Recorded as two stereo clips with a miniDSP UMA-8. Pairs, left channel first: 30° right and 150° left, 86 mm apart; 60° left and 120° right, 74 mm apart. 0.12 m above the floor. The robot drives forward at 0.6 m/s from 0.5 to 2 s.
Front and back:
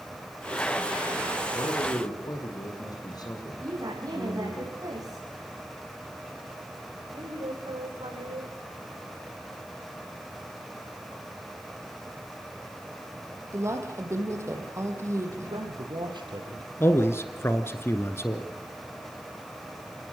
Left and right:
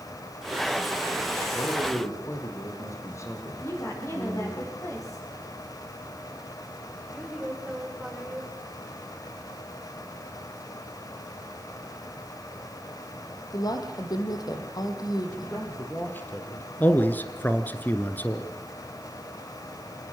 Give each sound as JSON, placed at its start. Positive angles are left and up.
{"t": 1.5, "sound": "a man speaking", "azimuth_deg": 10, "distance_m": 6.0}
{"t": 3.6, "sound": "a woman speaking", "azimuth_deg": 100, "distance_m": 6.5}
{"t": 7.1, "sound": "a woman speaking", "azimuth_deg": 160, "distance_m": 8.5}
{"t": 13.5, "sound": "a woman speaking", "azimuth_deg": 90, "distance_m": 4.0}
{"t": 15.3, "sound": "a man speaking", "azimuth_deg": 125, "distance_m": 4.5}
{"t": 16.8, "sound": "a man speaking", "azimuth_deg": 10, "distance_m": 1.4}